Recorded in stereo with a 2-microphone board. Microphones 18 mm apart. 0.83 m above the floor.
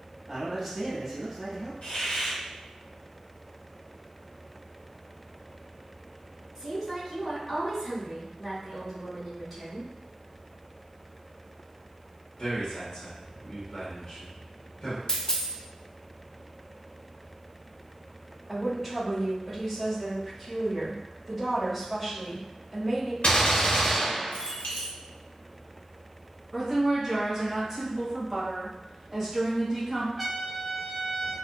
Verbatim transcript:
I don't understand it. I said, looks like help. Seems like you are always hungry, laughed the older woman in return. Very sad, sir. Replied the Mushu. I wouldn't trouble you, but he says they're peculiar. The daughter especially, and maybe... Earthenware jars are not suitable for butter, as during the decomp...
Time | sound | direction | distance
0.3 | a man speaking | 20° right (ahead or behind) | 1.1 m
1.8 | a hiss | 60° left (ahead or behind) | 0.9 m
6.5 | a woman speaking | 10° left (ahead or behind) | 1.7 m
12.3 | a man speaking | 35° left (ahead or behind) | 1.2 m
15.1 | a dropped coin | 30° left (ahead or behind) | 0.6 m
18.5 | a woman speaking | 5° left (ahead or behind) | 1.6 m
23.2 | a gunshot | 70° left (ahead or behind) | 0.7 m
26.5 | a woman speaking | 20° right (ahead or behind) | 0.8 m
30.2 | a trumpet | 5° right (ahead or behind) | 0.6 m